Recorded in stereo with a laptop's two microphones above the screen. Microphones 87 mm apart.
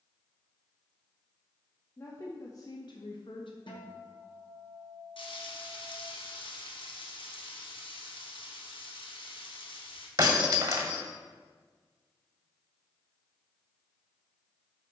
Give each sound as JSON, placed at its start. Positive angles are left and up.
{"t": 2.0, "sound": "a woman speaking", "side_deg": 25, "distance_m": 1.3}
{"t": 3.7, "sound": "a guitar", "side_deg": 65, "distance_m": 1.4}
{"t": 5.2, "sound": "frying", "side_deg": 75, "distance_m": 1.2}
{"t": 10.2, "sound": "breaking glass", "side_deg": -40, "distance_m": 1.5}